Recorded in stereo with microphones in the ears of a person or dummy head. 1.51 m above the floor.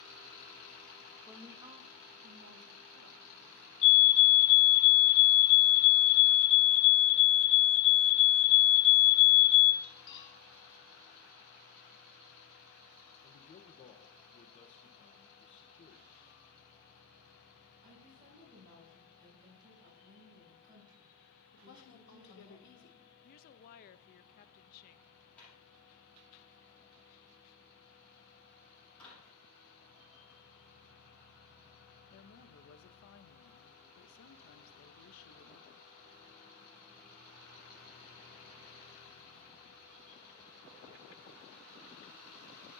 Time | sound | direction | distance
1.3 | a woman speaking | centre (ahead or behind) | 0.9 m
3.8 | a fire alarm | 30° left (ahead or behind) | 0.6 m
9.8 | cutlery clinking | 25° left (ahead or behind) | 3 m
13.2 | a man speaking | 30° left (ahead or behind) | 0.9 m
17.8 | a woman speaking | 20° right (ahead or behind) | 8 m
21.5 | a woman speaking | 60° left (ahead or behind) | 2 m
23.2 | a woman speaking | 50° left (ahead or behind) | 0.7 m
25.4 | a clap | 10° left (ahead or behind) | 8 m
32.1 | a woman speaking | 70° left (ahead or behind) | 0.8 m